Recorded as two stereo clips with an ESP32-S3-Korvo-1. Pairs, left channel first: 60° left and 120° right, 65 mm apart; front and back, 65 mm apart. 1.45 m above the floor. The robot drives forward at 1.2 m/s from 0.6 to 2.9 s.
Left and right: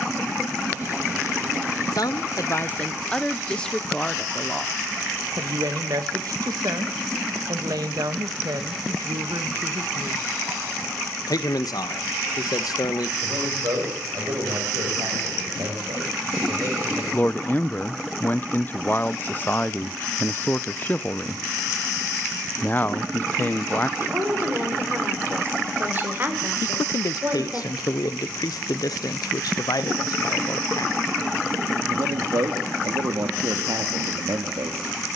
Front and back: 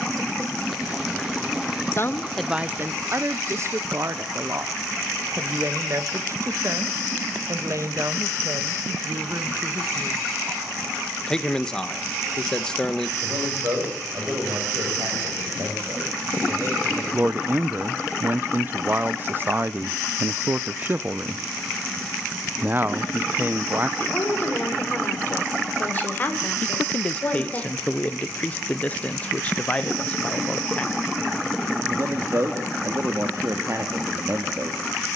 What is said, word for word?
Some advise an utter disregard of the law. Have you any message to send? And laying down his pen, he drew her into his knee. Take him inside, he said sternly. Lord Anger went into wild society in a sort of chivalry. Now he came black. He quickened his pace until we had decreased the distance which divided us by about half. The women's vote, a little more puritanical than the men's vote.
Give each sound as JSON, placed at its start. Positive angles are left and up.
{"t": 1.9, "sound": "a woman speaking", "azimuth_deg": 40, "distance_m": 0.9}
{"t": 5.4, "sound": "a woman speaking", "azimuth_deg": -140, "distance_m": 1.9}
{"t": 11.3, "sound": "a man speaking", "azimuth_deg": 80, "distance_m": 1.1}
{"t": 13.2, "sound": "a man speaking", "azimuth_deg": -135, "distance_m": 7.5}
{"t": 17.1, "sound": "a man speaking", "azimuth_deg": 120, "distance_m": 0.6}
{"t": 24.0, "sound": "a woman speaking", "azimuth_deg": -60, "distance_m": 4.0}
{"t": 26.6, "sound": "a man speaking", "azimuth_deg": 65, "distance_m": 0.9}
{"t": 31.9, "sound": "a man speaking", "azimuth_deg": -135, "distance_m": 2.5}